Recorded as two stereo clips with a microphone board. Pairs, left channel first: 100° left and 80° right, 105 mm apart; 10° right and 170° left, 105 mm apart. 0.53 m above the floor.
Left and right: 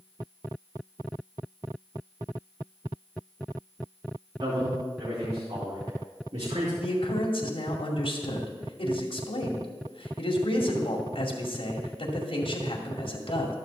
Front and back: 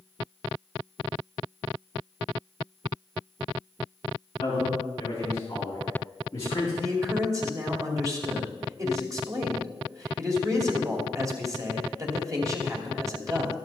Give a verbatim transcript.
Everything's all right. Miss Prince, the occurrence is now understood. It is explained. It is reasonable, as we say, that the thing should happen as it does.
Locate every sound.
4.4 s a man speaking: 70° right, 4 m; by 6.7 s 75° right, 6 m
6.8 s a man speaking: 115° left, 2.5 m